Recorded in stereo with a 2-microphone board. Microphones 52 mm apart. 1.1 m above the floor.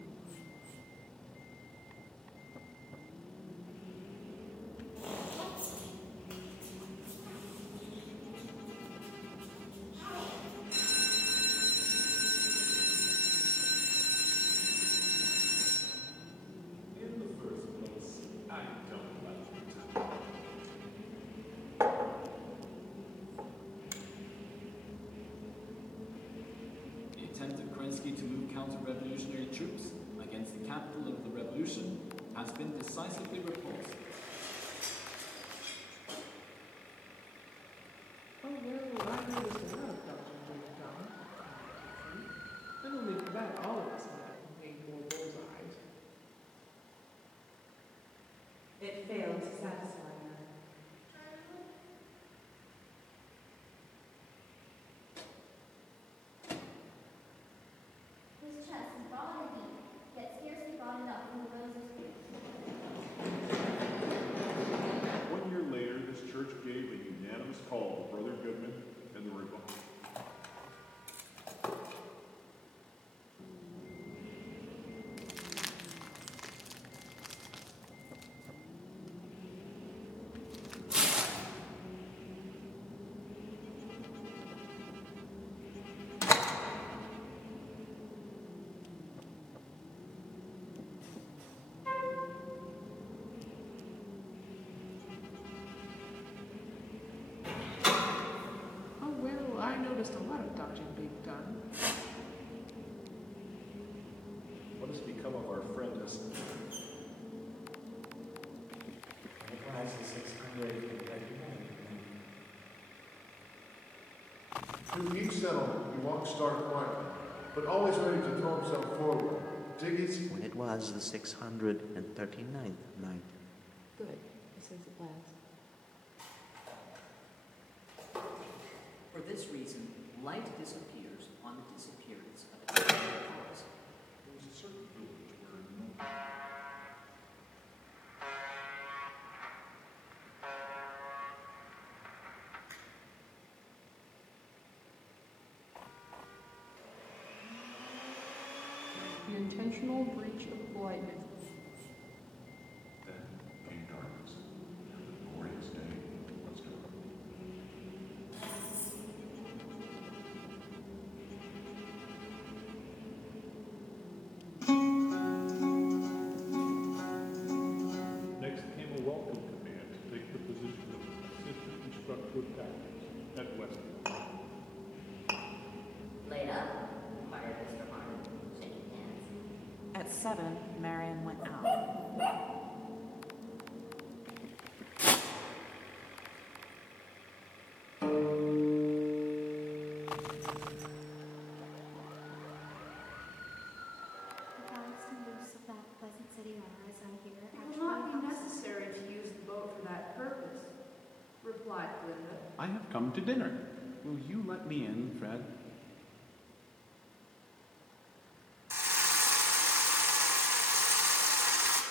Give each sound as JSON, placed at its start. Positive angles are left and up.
{"t": 5.0, "sound": "footsteps", "side_deg": 50, "distance_m": 2.5}
{"t": 10.7, "sound": "a bell", "side_deg": -40, "distance_m": 2.5}
{"t": 16.9, "sound": "a man speaking", "side_deg": -30, "distance_m": 4.0}
{"t": 19.9, "sound": "a clink", "side_deg": -70, "distance_m": 0.9}
{"t": 23.9, "sound": "a finger snap", "side_deg": -70, "distance_m": 1.0}
{"t": 27.2, "sound": "a man speaking", "side_deg": 40, "distance_m": 1.6}
{"t": 34.1, "sound": "dishes clattering", "side_deg": -35, "distance_m": 4.0}
{"t": 38.4, "sound": "a woman speaking", "side_deg": 50, "distance_m": 1.0}
{"t": 45.1, "sound": "a finger snap", "side_deg": 15, "distance_m": 1.2}
{"t": 48.8, "sound": "a woman speaking", "side_deg": -10, "distance_m": 4.0}
{"t": 51.1, "sound": "a child speaking", "side_deg": 60, "distance_m": 4.5}
{"t": 55.2, "sound": "a microwave", "side_deg": 50, "distance_m": 0.8}
{"t": 58.4, "sound": "a woman speaking", "side_deg": -65, "distance_m": 3.0}
{"t": 62.0, "sound": "running footsteps", "side_deg": 50, "distance_m": 1.6}
{"t": 65.3, "sound": "a man speaking", "side_deg": 65, "distance_m": 1.0}
{"t": 69.7, "sound": "a rattle", "side_deg": 45, "distance_m": 1.2}
{"t": 71.1, "sound": "a camera shutter", "side_deg": -50, "distance_m": 1.2}
{"t": 75.2, "sound": "crumpling", "side_deg": 0, "distance_m": 0.5}
{"t": 80.9, "sound": "tearing paper", "side_deg": -15, "distance_m": 1.3}
{"t": 86.2, "sound": "a door slam", "side_deg": 65, "distance_m": 0.9}
{"t": 91.8, "sound": "a flute", "side_deg": 20, "distance_m": 1.5}
{"t": 97.4, "sound": "a door slam", "side_deg": -5, "distance_m": 5.0}
{"t": 99.0, "sound": "a woman speaking", "side_deg": 35, "distance_m": 1.4}
{"t": 101.7, "sound": "a whoosh", "side_deg": -35, "distance_m": 1.1}
{"t": 104.8, "sound": "a man speaking", "side_deg": 35, "distance_m": 1.7}
{"t": 106.3, "sound": "a squeak", "side_deg": -30, "distance_m": 4.5}
{"t": 109.4, "sound": "a man speaking", "side_deg": -30, "distance_m": 3.0}
{"t": 114.9, "sound": "a man speaking", "side_deg": 55, "distance_m": 2.5}
{"t": 120.3, "sound": "a man speaking", "side_deg": -10, "distance_m": 0.5}
{"t": 124.0, "sound": "a woman speaking", "side_deg": -20, "distance_m": 0.7}
{"t": 126.2, "sound": "a rattle", "side_deg": -10, "distance_m": 4.0}
{"t": 129.1, "sound": "a man speaking", "side_deg": 65, "distance_m": 2.0}
{"t": 132.7, "sound": "an alarm", "side_deg": 15, "distance_m": 1.1}
{"t": 134.2, "sound": "a man speaking", "side_deg": 0, "distance_m": 2.5}
{"t": 136.0, "sound": "a buzzer", "side_deg": -20, "distance_m": 1.1}
{"t": 142.7, "sound": "a finger snap", "side_deg": -60, "distance_m": 4.0}
{"t": 146.7, "sound": "a blender", "side_deg": 40, "distance_m": 4.0}
{"t": 149.3, "sound": "a woman speaking", "side_deg": -50, "distance_m": 1.2}
{"t": 153.0, "sound": "a man speaking", "side_deg": 50, "distance_m": 1.9}
{"t": 158.3, "sound": "keys jangling", "side_deg": 65, "distance_m": 3.5}
{"t": 164.6, "sound": "a guitar", "side_deg": 65, "distance_m": 1.3}
{"t": 168.4, "sound": "a man speaking", "side_deg": 25, "distance_m": 0.8}
{"t": 174.1, "sound": "a clink", "side_deg": -55, "distance_m": 0.9}
{"t": 176.2, "sound": "a woman speaking", "side_deg": 35, "distance_m": 4.0}
{"t": 179.9, "sound": "a woman speaking", "side_deg": 35, "distance_m": 0.6}
{"t": 181.4, "sound": "a dog barking", "side_deg": 35, "distance_m": 1.3}
{"t": 185.0, "sound": "a whoosh", "side_deg": 35, "distance_m": 0.6}
{"t": 188.0, "sound": "a guitar", "side_deg": 80, "distance_m": 3.5}
{"t": 194.6, "sound": "a woman speaking", "side_deg": -25, "distance_m": 1.4}
{"t": 197.5, "sound": "a woman speaking", "side_deg": 50, "distance_m": 2.5}
{"t": 202.6, "sound": "a man speaking", "side_deg": 20, "distance_m": 0.8}
{"t": 208.7, "sound": "a drill", "side_deg": -55, "distance_m": 1.2}